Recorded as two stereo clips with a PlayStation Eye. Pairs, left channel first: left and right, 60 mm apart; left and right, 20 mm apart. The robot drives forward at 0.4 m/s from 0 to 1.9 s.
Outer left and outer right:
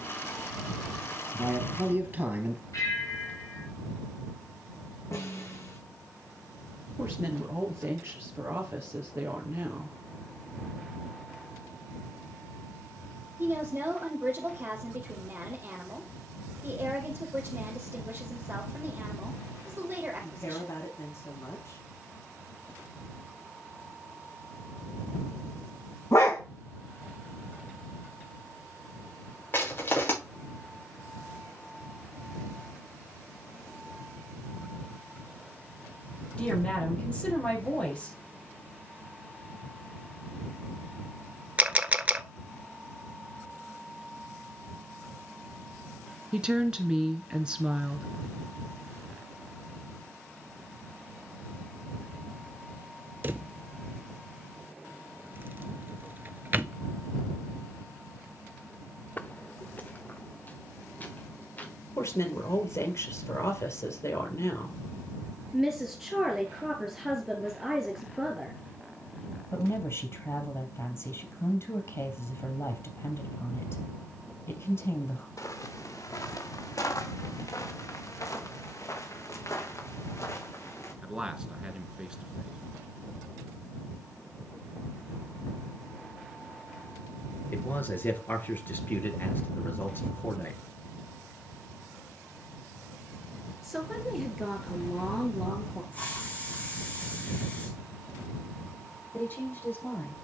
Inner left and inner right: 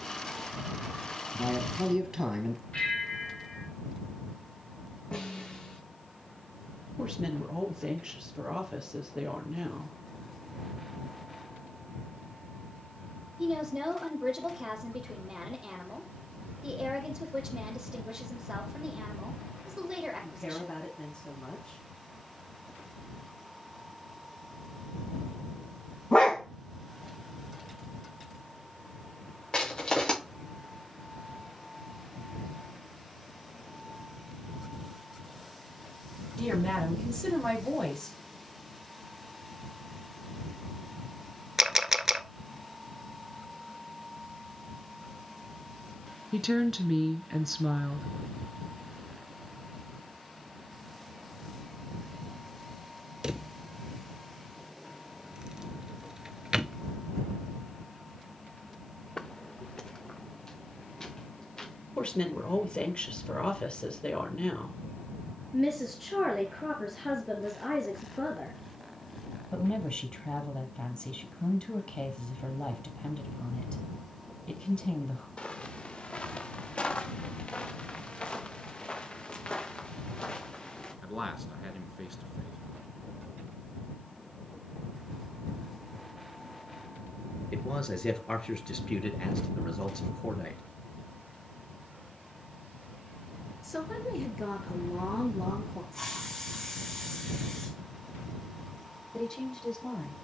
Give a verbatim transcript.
I had plenty of time, and horsemen were always anxious for office, as they are now. He knows no unbridgeable chasm between man and animal. The arrogance with which man distinguishes himself from the animal is a later acquisition. You care about it then so much? Dear madam, consider my voice. He turned to me and smiled. Horsemen were always anxious for office, as they are now. Missus Charlie Cropper's husband was Isaac's brother. But whenever she traveled at fancy, she clung to her cave as if her life depended upon it. It contained the At last, I had him face to face. It was as if archers disputed as to the results of a court night. So when they had gone a long, long course, that he changed his mind.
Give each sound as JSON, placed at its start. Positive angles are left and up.
{"t": 1.3, "sound": "a man speaking", "side_deg": -35, "distance_m": 2.5}
{"t": 2.7, "sound": "a bell", "side_deg": 75, "distance_m": 5.5}
{"t": 5.1, "sound": "a snare drum", "side_deg": 55, "distance_m": 5.5}
{"t": 7.0, "sound": "a woman speaking", "side_deg": -45, "distance_m": 2.5}
{"t": 13.4, "sound": "a woman speaking", "side_deg": -40, "distance_m": 5.0}
{"t": 20.2, "sound": "a woman speaking", "side_deg": 50, "distance_m": 7.0}
{"t": 26.1, "sound": "a dog barking", "side_deg": 55, "distance_m": 4.0}
{"t": 29.5, "sound": "crushing", "side_deg": 40, "distance_m": 6.5}
{"t": 36.4, "sound": "a woman speaking", "side_deg": 20, "distance_m": 4.5}
{"t": 41.6, "sound": "a camera shutter", "side_deg": -25, "distance_m": 0.7}
{"t": 46.3, "sound": "a woman speaking", "side_deg": -15, "distance_m": 1.2}
{"t": 53.2, "sound": "a drawer", "side_deg": -40, "distance_m": 0.6}
{"t": 59.2, "sound": "footsteps", "side_deg": 30, "distance_m": 0.7}
{"t": 62.0, "sound": "a woman speaking", "side_deg": 60, "distance_m": 2.5}
{"t": 65.5, "sound": "a woman speaking", "side_deg": -10, "distance_m": 2.0}
{"t": 69.5, "sound": "a woman speaking", "side_deg": 55, "distance_m": 2.5}
{"t": 75.4, "sound": "footsteps", "side_deg": 75, "distance_m": 2.0}
{"t": 81.0, "sound": "a man speaking", "side_deg": -15, "distance_m": 1.2}
{"t": 87.5, "sound": "a man speaking", "side_deg": 40, "distance_m": 2.0}
{"t": 93.6, "sound": "a woman speaking", "side_deg": -5, "distance_m": 2.5}
{"t": 95.9, "sound": "a hiss", "side_deg": 25, "distance_m": 4.5}
{"t": 99.1, "sound": "a woman speaking", "side_deg": 35, "distance_m": 5.5}